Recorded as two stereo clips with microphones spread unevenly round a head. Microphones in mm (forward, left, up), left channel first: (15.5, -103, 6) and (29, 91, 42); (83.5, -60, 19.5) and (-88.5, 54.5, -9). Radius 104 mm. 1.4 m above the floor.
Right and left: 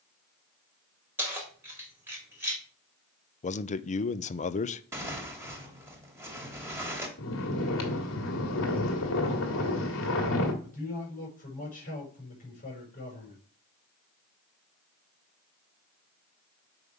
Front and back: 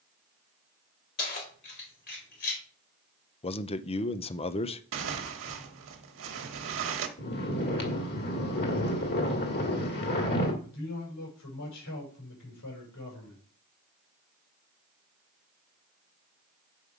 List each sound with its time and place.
1.2 s keys jangling: 10° left, 4 m
3.4 s a man speaking: 95° right, 0.5 m
4.9 s tearing paper: 155° left, 1.2 m
7.2 s snoring: 70° right, 1.9 m
10.6 s a man speaking: 45° right, 6.5 m